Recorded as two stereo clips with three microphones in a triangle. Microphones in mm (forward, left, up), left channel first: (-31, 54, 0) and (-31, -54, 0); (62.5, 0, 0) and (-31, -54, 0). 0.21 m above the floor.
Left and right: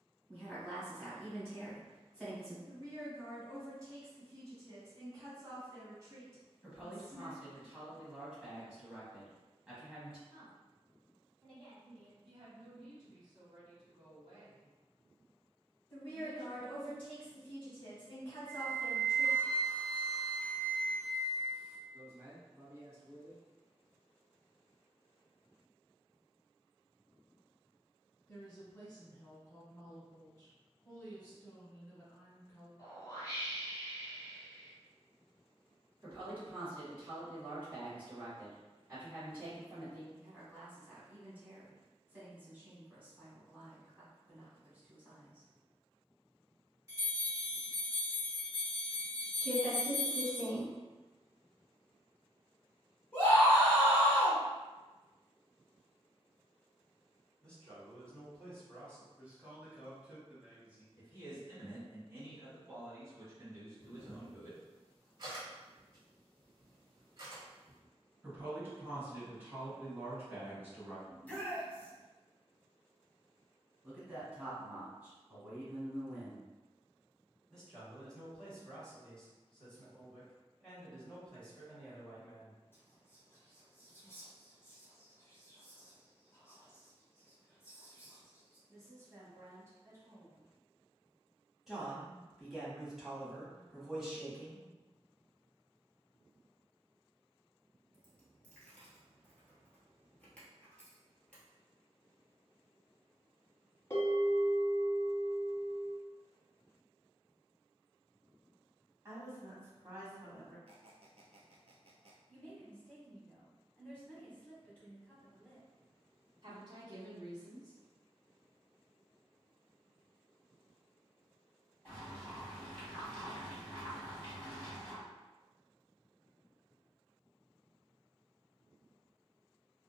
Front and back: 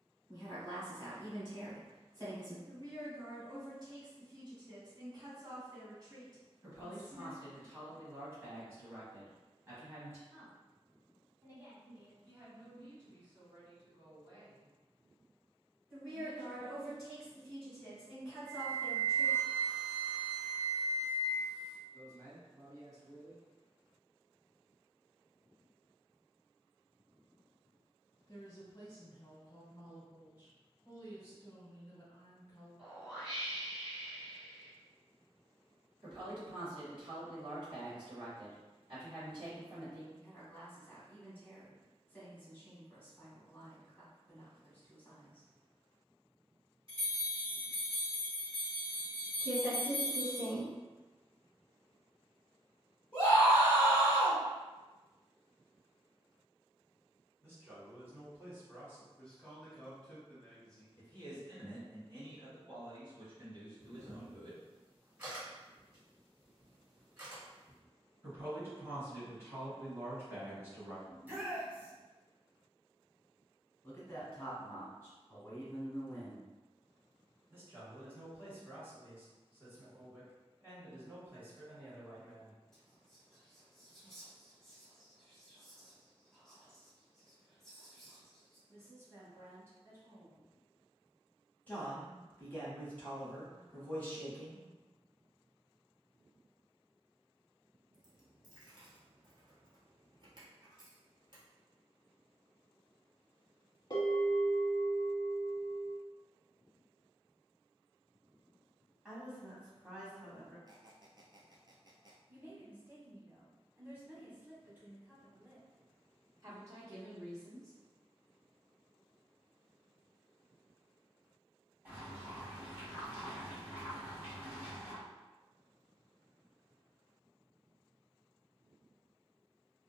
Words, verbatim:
We had our glasses out, even Terry, setting his... The rear guard overtakes the fugitives and cuts off their retreat. Her police deposited her tolerably large bags directly. After having... T oh. And again, she had no need to be so ready to go away. The rear guard overtakes the fugitives and cuts off their retreat. Those men? Bobby asked Willie. There is a place in hell called Mala Gulch, wholly of stone and of an iron color. For Polly deposited the tolerably large bags directed. After having taken from it the... We had our glasses out, even Terry, setting his machine for a spiral glide and clapped binoculars to his eyes. Tu es fatigué de tes scènes. This jungle is no place for us. Raskolnikov took the magazine. If he is eminent in any of the qualities which conduce to his own good, her probably deposited the tolerably large bags to run. Yes! Look at that top notch, a waving in the wind. This jungle is no place for us, at least, says Smith-Olbeck, and it is no place for any other white man. Missus Van Brandt at home. John, began Ruth Tolliver, her voice shaking. I was not surprised, however. You make a mistake, you know, and there's many a slip between the cup and the lid. Haven't I given reasons?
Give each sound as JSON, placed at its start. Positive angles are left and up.
{"t": 0.3, "sound": "a woman speaking", "azimuth_deg": 20, "distance_m": 1.1}
{"t": 2.7, "sound": "a woman speaking", "azimuth_deg": -130, "distance_m": 1.5}
{"t": 6.6, "sound": "a woman speaking", "azimuth_deg": -160, "distance_m": 1.2}
{"t": 10.3, "sound": "a woman speaking", "azimuth_deg": 165, "distance_m": 1.5}
{"t": 12.2, "sound": "a woman speaking", "azimuth_deg": -100, "distance_m": 1.7}
{"t": 15.9, "sound": "a woman speaking", "azimuth_deg": 115, "distance_m": 1.2}
{"t": 18.4, "sound": "a flute", "azimuth_deg": -170, "distance_m": 0.9}
{"t": 21.9, "sound": "a man speaking", "azimuth_deg": -135, "distance_m": 1.2}
{"t": 28.3, "sound": "a woman speaking", "azimuth_deg": 40, "distance_m": 1.3}
{"t": 32.8, "sound": "a whoosh", "azimuth_deg": 120, "distance_m": 1.1}
{"t": 36.0, "sound": "a woman speaking", "azimuth_deg": -155, "distance_m": 1.8}
{"t": 40.1, "sound": "a woman speaking", "azimuth_deg": -30, "distance_m": 1.4}
{"t": 46.9, "sound": "a bell", "azimuth_deg": -145, "distance_m": 1.8}
{"t": 49.4, "sound": "a woman speaking", "azimuth_deg": -170, "distance_m": 1.1}
{"t": 53.1, "sound": "a scream", "azimuth_deg": 75, "distance_m": 1.0}
{"t": 57.4, "sound": "a man speaking", "azimuth_deg": 165, "distance_m": 1.6}
{"t": 59.2, "sound": "a man speaking", "azimuth_deg": -40, "distance_m": 1.0}
{"t": 61.0, "sound": "a man speaking", "azimuth_deg": -145, "distance_m": 1.9}
{"t": 63.8, "sound": "a camera shutter", "azimuth_deg": -85, "distance_m": 1.9}
{"t": 68.2, "sound": "a woman speaking", "azimuth_deg": -140, "distance_m": 1.2}
{"t": 71.1, "sound": "a shout", "azimuth_deg": 155, "distance_m": 1.2}
{"t": 73.8, "sound": "a man speaking", "azimuth_deg": -25, "distance_m": 1.2}
{"t": 77.5, "sound": "a man speaking", "azimuth_deg": 170, "distance_m": 1.7}
{"t": 82.7, "sound": "whispering", "azimuth_deg": 115, "distance_m": 1.0}
{"t": 88.7, "sound": "a woman speaking", "azimuth_deg": -115, "distance_m": 1.1}
{"t": 91.7, "sound": "a man speaking", "azimuth_deg": -5, "distance_m": 0.9}
{"t": 97.9, "sound": "a dropped coin", "azimuth_deg": 170, "distance_m": 1.1}
{"t": 103.9, "sound": "a bell", "azimuth_deg": 45, "distance_m": 1.0}
{"t": 109.0, "sound": "a woman speaking", "azimuth_deg": -80, "distance_m": 1.2}
{"t": 110.7, "sound": "a squeak", "azimuth_deg": -100, "distance_m": 0.6}
{"t": 112.3, "sound": "a woman speaking", "azimuth_deg": 155, "distance_m": 1.1}
{"t": 116.4, "sound": "a woman speaking", "azimuth_deg": -110, "distance_m": 1.5}
{"t": 121.8, "sound": "boiling", "azimuth_deg": 150, "distance_m": 1.7}